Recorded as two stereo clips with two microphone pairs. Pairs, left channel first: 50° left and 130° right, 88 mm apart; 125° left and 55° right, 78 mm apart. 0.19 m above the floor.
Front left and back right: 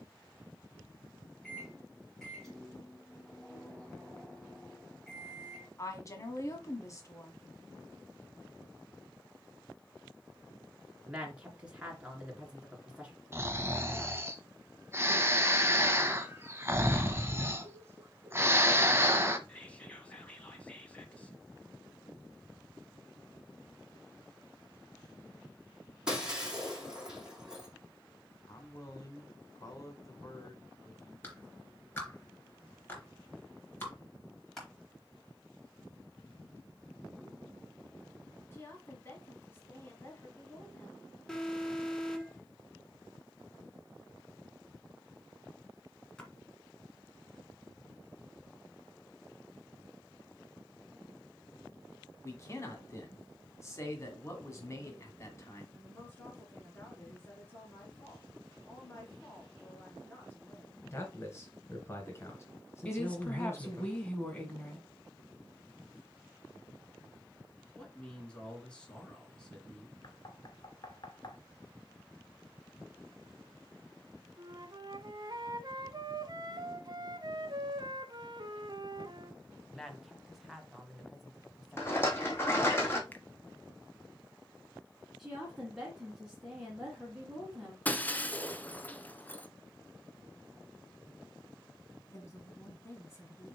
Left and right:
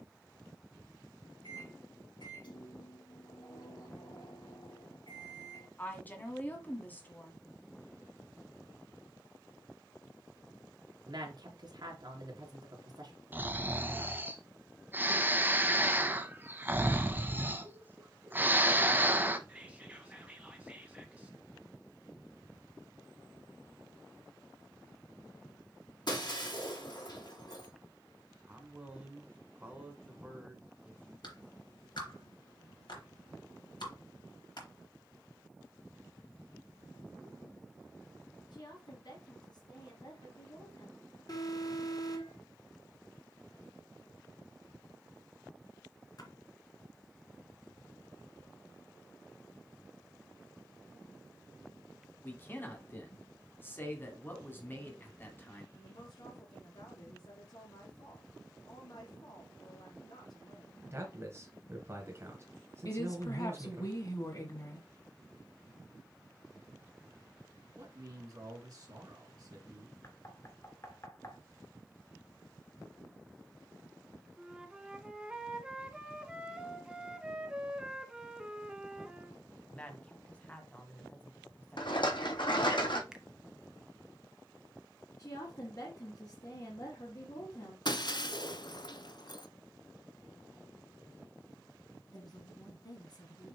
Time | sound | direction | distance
1.4 | a microwave | 135° left | 3 m
5.8 | a woman speaking | 70° left | 1.6 m
11.1 | a woman speaking | 50° right | 2.5 m
13.3 | snoring | 100° right | 0.8 m
19.5 | whispering | 5° right | 1.4 m
26.1 | breaking glass | 150° left | 2.5 m
28.4 | a man speaking | 10° left | 1.9 m
31.2 | a clap | 120° left | 3.5 m
34.6 | crushing | 135° left | 4 m
38.5 | a woman speaking | 115° left | 3 m
41.3 | an alarm | 135° left | 1.7 m
46.2 | a splash | 130° left | 1.8 m
52.2 | a man speaking | 80° left | 1.9 m
55.7 | a woman speaking | 115° left | 2.0 m
60.9 | a man speaking | 5° right | 2.5 m
62.9 | a woman speaking | 120° left | 1.8 m
67.8 | a man speaking | 25° right | 2.5 m
70.0 | knocking | 80° left | 1.5 m
74.4 | a flute | 135° right | 0.7 m
79.7 | a woman speaking | 150° left | 1.3 m
81.8 | a rattle | 115° left | 1.7 m
83.1 | a finger snap | 15° left | 0.9 m
85.2 | a woman speaking | 150° left | 2 m
87.8 | breaking glass | 120° left | 0.7 m
92.1 | a woman speaking | 110° left | 3 m